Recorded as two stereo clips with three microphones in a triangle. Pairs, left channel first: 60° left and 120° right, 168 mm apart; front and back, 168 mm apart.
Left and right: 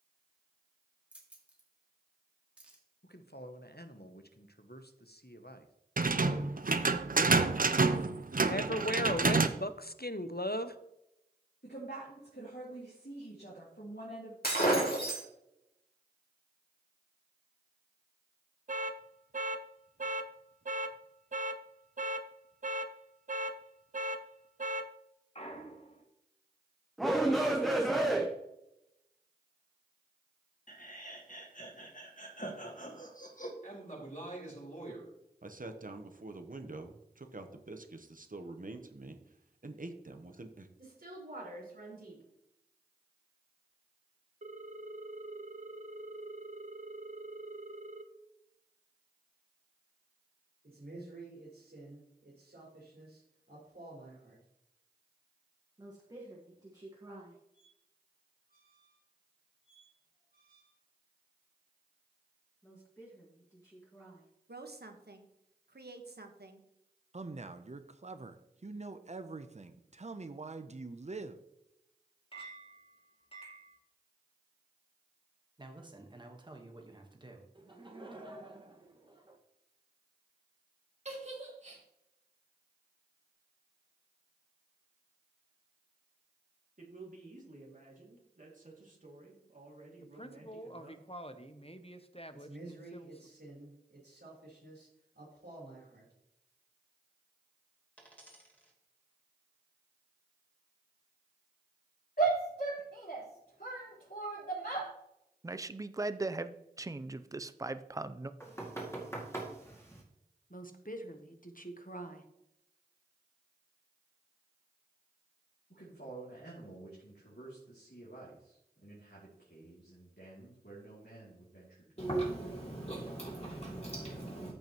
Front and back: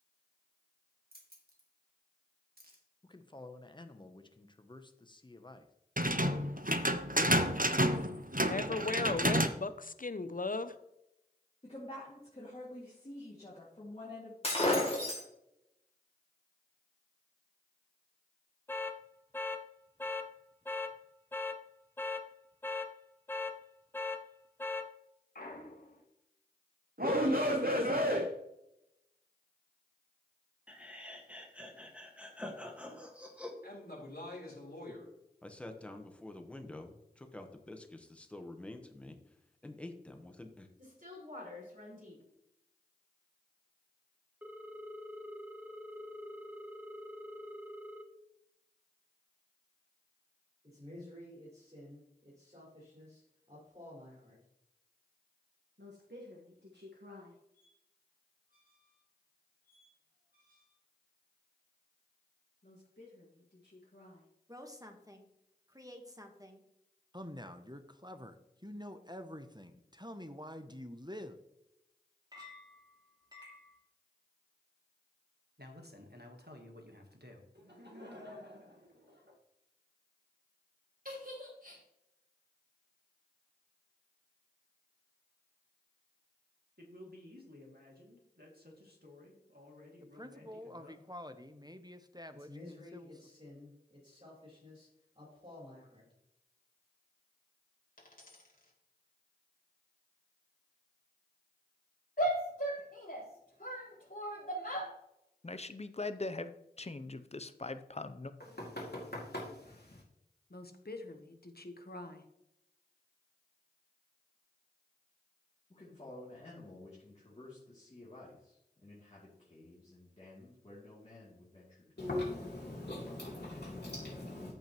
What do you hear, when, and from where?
1.1 s keys jangling: 160° left, 1.9 m
3.0 s a man speaking: 65° left, 0.8 m
6.0 s a rattle: 150° right, 0.6 m
8.5 s a woman speaking: 40° left, 0.6 m
11.6 s a woman speaking: 55° left, 2.5 m
14.4 s breaking glass: 50° left, 2.5 m
18.7 s an alarm: 75° right, 0.6 m
25.4 s a clunk: 15° left, 1.2 m
27.0 s a shout: 150° left, 0.8 m
30.7 s laughter: 95° left, 1.7 m
33.6 s a man speaking: 20° left, 4 m
35.4 s a man speaking: 85° right, 1.0 m
40.8 s a woman speaking: 145° right, 5 m
44.4 s a ringtone: 105° right, 0.7 m
50.6 s a man speaking: 125° right, 5 m
55.8 s a woman speaking: 175° left, 1.5 m
57.5 s a squeak: 150° right, 5.5 m
62.6 s a woman speaking: 15° right, 1.8 m
64.5 s a woman speaking: 110° right, 1.3 m
67.1 s a man speaking: 130° right, 0.6 m
72.3 s a clink: 115° left, 2.5 m
75.6 s a man speaking: straight behind, 1.3 m
77.5 s laughter: straight behind, 1.7 m
81.0 s a giggle: 160° right, 2.5 m
86.8 s a man speaking: 160° right, 2.5 m
90.0 s a man speaking: 110° left, 0.7 m
92.3 s a man speaking: 125° right, 5.5 m
98.0 s a dropped coin: 20° right, 2.5 m
102.2 s a shout: 35° left, 4 m
105.4 s a man speaking: 50° right, 0.5 m
108.4 s knocking: 15° right, 2 m
110.5 s a woman speaking: 25° left, 1.0 m
115.7 s a man speaking: 50° left, 2.5 m
122.0 s chewing: 10° left, 3 m